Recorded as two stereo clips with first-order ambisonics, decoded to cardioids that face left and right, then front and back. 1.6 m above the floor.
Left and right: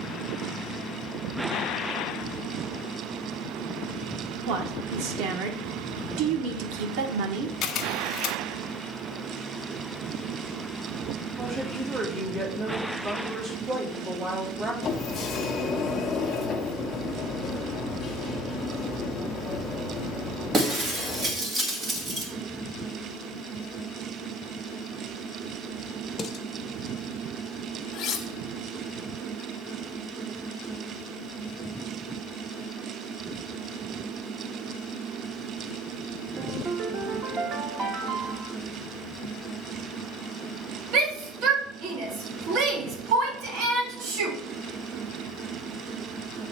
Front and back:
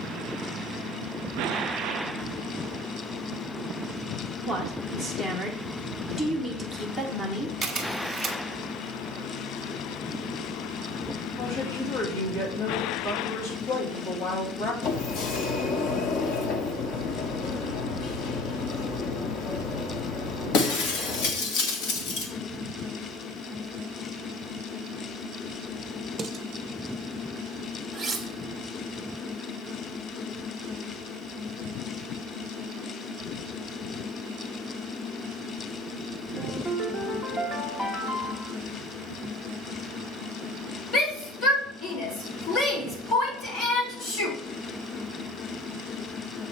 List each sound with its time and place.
4.5 s a woman speaking: 85° right, 1.4 m
7.6 s a camera shutter: 110° left, 1.0 m
11.4 s a woman speaking: 35° right, 4.5 m
14.8 s a sliding door: 30° left, 1.0 m
20.5 s breaking glass: 25° right, 1.5 m
26.2 s dishes clattering: 130° left, 0.7 m
27.9 s cutlery clinking: 110° left, 1.0 m
36.4 s a ringtone: 80° right, 1.0 m
40.9 s a shout: 60° right, 2.5 m